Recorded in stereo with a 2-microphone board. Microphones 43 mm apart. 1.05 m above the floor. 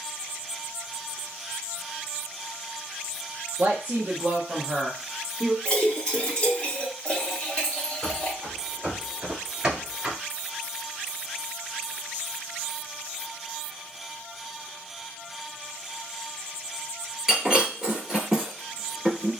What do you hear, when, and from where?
3.6 s a woman speaking: 50° right (ahead or behind), 0.6 m; by 5.5 s 10° right (ahead or behind), 1.2 m
5.7 s a splash: 25° left (ahead or behind), 1.5 m
8.0 s running footsteps: centre (ahead or behind), 1.7 m; by 10.2 s 20° right (ahead or behind), 1.1 m
17.3 s breaking glass: 15° right (ahead or behind), 1.4 m